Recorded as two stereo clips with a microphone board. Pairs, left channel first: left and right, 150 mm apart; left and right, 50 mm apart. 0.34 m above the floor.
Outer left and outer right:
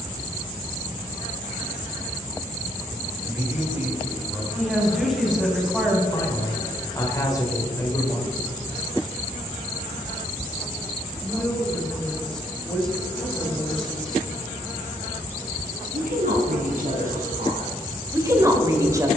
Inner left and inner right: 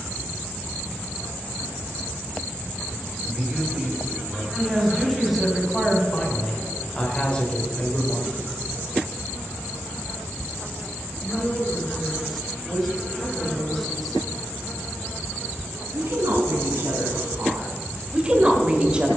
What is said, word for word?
He has duties that require fighting. A hazard if they were one. My older parents was trouble horses. We cannot read each other's heart. We cannot read each other.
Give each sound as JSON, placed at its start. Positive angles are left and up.
{"t": 3.2, "sound": "a man speaking", "side_deg": -20, "distance_m": 1.8}
{"t": 4.5, "sound": "a woman speaking", "side_deg": 0, "distance_m": 2.5}
{"t": 6.1, "sound": "a woman speaking", "side_deg": 20, "distance_m": 1.5}
{"t": 11.2, "sound": "a woman speaking", "side_deg": 5, "distance_m": 2.0}
{"t": 15.9, "sound": "a woman speaking", "side_deg": -65, "distance_m": 3.0}
{"t": 18.1, "sound": "a woman speaking", "side_deg": -20, "distance_m": 1.2}